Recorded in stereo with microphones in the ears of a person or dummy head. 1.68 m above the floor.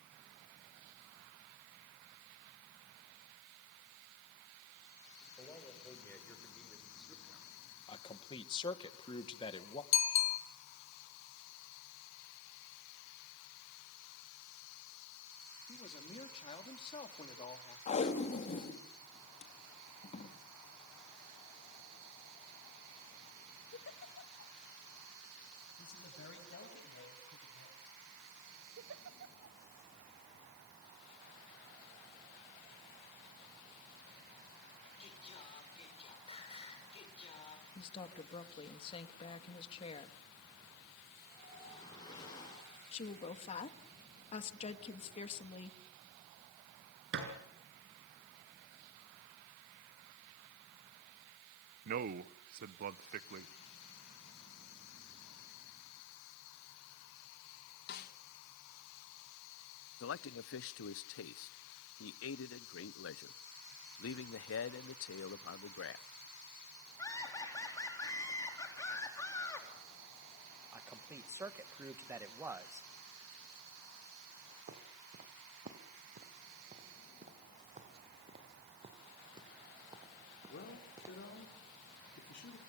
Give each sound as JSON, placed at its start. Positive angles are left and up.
{"t": 5.2, "sound": "a man speaking", "side_deg": 20, "distance_m": 7.0}
{"t": 7.9, "sound": "a man speaking", "side_deg": 30, "distance_m": 2.0}
{"t": 9.9, "sound": "a bicycle bell", "side_deg": 40, "distance_m": 3.0}
{"t": 15.7, "sound": "a man speaking", "side_deg": 35, "distance_m": 3.5}
{"t": 17.9, "sound": "tape being pulled", "side_deg": 35, "distance_m": 2.5}
{"t": 23.7, "sound": "a giggle", "side_deg": 65, "distance_m": 1.8}
{"t": 25.8, "sound": "a man speaking", "side_deg": 60, "distance_m": 9.5}
{"t": 28.8, "sound": "a giggle", "side_deg": -75, "distance_m": 1.2}
{"t": 35.0, "sound": "singing", "side_deg": 30, "distance_m": 5.5}
{"t": 37.8, "sound": "a woman speaking", "side_deg": 35, "distance_m": 2.5}
{"t": 41.2, "sound": "a whoosh", "side_deg": 25, "distance_m": 6.5}
{"t": 42.9, "sound": "a woman speaking", "side_deg": 35, "distance_m": 2.5}
{"t": 47.1, "sound": "a thud", "side_deg": -75, "distance_m": 6.0}
{"t": 51.9, "sound": "a man speaking", "side_deg": -55, "distance_m": 1.0}
{"t": 57.9, "sound": "a snare drum", "side_deg": 60, "distance_m": 2.5}
{"t": 60.0, "sound": "a man speaking", "side_deg": 75, "distance_m": 0.8}
{"t": 67.0, "sound": "laughter", "side_deg": 20, "distance_m": 3.5}
{"t": 70.7, "sound": "a man speaking", "side_deg": -20, "distance_m": 1.4}
{"t": 74.7, "sound": "footsteps", "side_deg": -60, "distance_m": 4.5}
{"t": 80.5, "sound": "a man speaking", "side_deg": 60, "distance_m": 4.5}